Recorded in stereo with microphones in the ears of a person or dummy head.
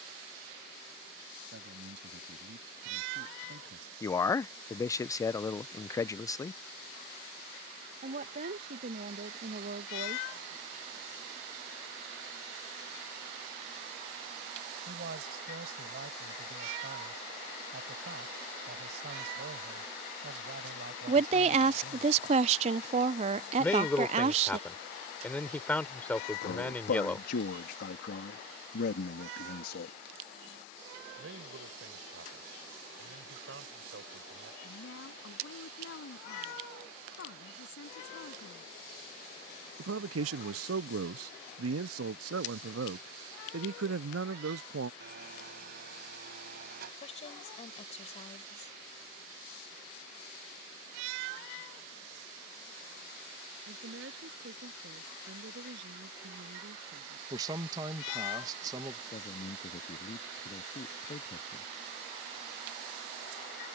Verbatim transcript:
You are? The bishop said a little incredulously. And what then? She demanded in a low voice. He was scarcely likely to be astonished at the fact that his son's boyhood was rather like what Would they ask this question for her at Many Doctor little things Ashley? happened, and then he found himself with the oh, man in yellow. George, I cried, reddening at the insult. Many little things happened, and then he found himself with the man. And now away with melancholy. Find the scented concord. The provocation was so gross, the insult so unprovoked, that he could have none of those points. Questions and exercises. As the marriage was taking place under the regime of community property. For some time past, some of several men so that they leaped to their feet, protesting.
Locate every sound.
1.5 s a man speaking: 70° right (ahead or behind)
4.0 s a man speaking: 15° left (ahead or behind)
8.0 s a woman speaking: 50° right (ahead or behind)
14.9 s a man speaking: 65° right (ahead or behind)
21.1 s a woman speaking: 35° right (ahead or behind)
23.6 s a man speaking: 5° left (ahead or behind)
26.4 s a man speaking: 55° left (ahead or behind)
31.2 s a man speaking: 80° right
34.6 s a woman speaking: 70° left (ahead or behind)
39.8 s a man speaking: 80° right
45.0 s a blender: 60° right (ahead or behind)
47.0 s a woman speaking: 30° left (ahead or behind)
53.7 s a woman speaking: 75° right (ahead or behind)
57.3 s a man speaking: 20° right (ahead or behind)
59.1 s a man speaking: 30° left (ahead or behind)